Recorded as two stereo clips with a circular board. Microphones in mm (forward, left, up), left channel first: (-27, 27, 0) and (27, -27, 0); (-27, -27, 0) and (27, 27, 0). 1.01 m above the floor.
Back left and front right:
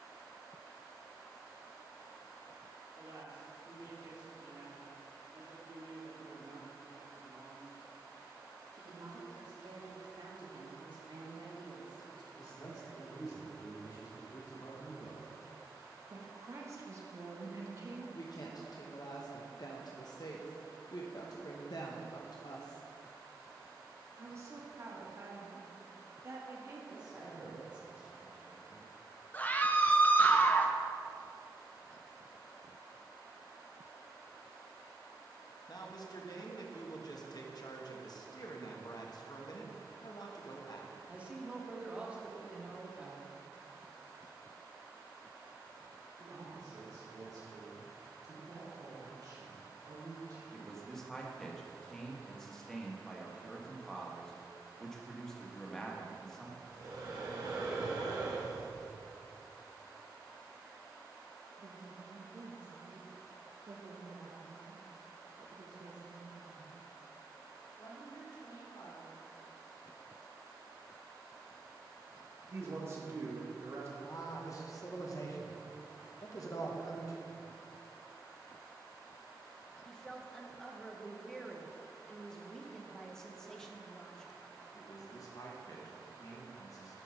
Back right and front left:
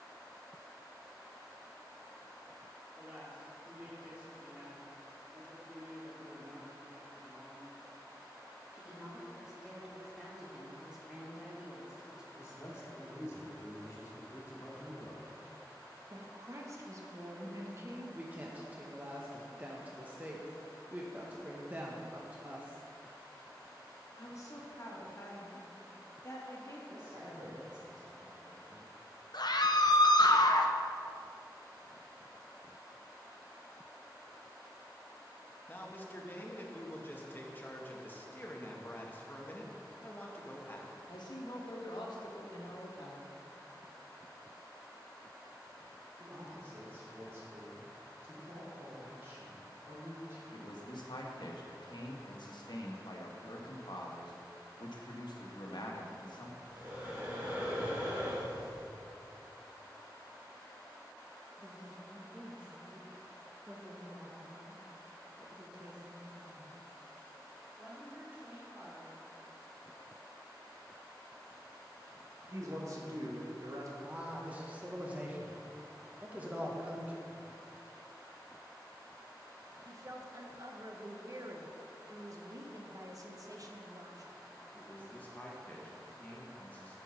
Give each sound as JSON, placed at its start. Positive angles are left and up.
{"t": 2.9, "sound": "a man speaking", "azimuth_deg": -30, "distance_m": 2.5}
{"t": 8.7, "sound": "a woman speaking", "azimuth_deg": -35, "distance_m": 1.7}
{"t": 12.3, "sound": "a man speaking", "azimuth_deg": 170, "distance_m": 1.9}
{"t": 16.1, "sound": "a woman speaking", "azimuth_deg": 0, "distance_m": 1.2}
{"t": 18.1, "sound": "a woman speaking", "azimuth_deg": 115, "distance_m": 0.7}
{"t": 24.2, "sound": "a woman speaking", "azimuth_deg": -95, "distance_m": 1.4}
{"t": 26.9, "sound": "a man speaking", "azimuth_deg": 30, "distance_m": 2.5}
{"t": 29.3, "sound": "a scream", "azimuth_deg": -160, "distance_m": 0.6}
{"t": 35.7, "sound": "a man speaking", "azimuth_deg": 160, "distance_m": 1.0}
{"t": 41.1, "sound": "a man speaking", "azimuth_deg": -120, "distance_m": 1.2}
{"t": 46.2, "sound": "a man speaking", "azimuth_deg": -15, "distance_m": 2.5}
{"t": 50.5, "sound": "a man speaking", "azimuth_deg": -145, "distance_m": 1.1}
{"t": 56.7, "sound": "breathing", "azimuth_deg": -20, "distance_m": 2.5}
{"t": 61.6, "sound": "a woman speaking", "azimuth_deg": -25, "distance_m": 0.9}
{"t": 67.8, "sound": "a woman speaking", "azimuth_deg": 110, "distance_m": 2.5}
{"t": 72.5, "sound": "a man speaking", "azimuth_deg": 5, "distance_m": 1.4}
{"t": 74.0, "sound": "a man speaking", "azimuth_deg": 110, "distance_m": 1.1}
{"t": 79.8, "sound": "a woman speaking", "azimuth_deg": 55, "distance_m": 0.9}
{"t": 84.7, "sound": "a man speaking", "azimuth_deg": 160, "distance_m": 1.3}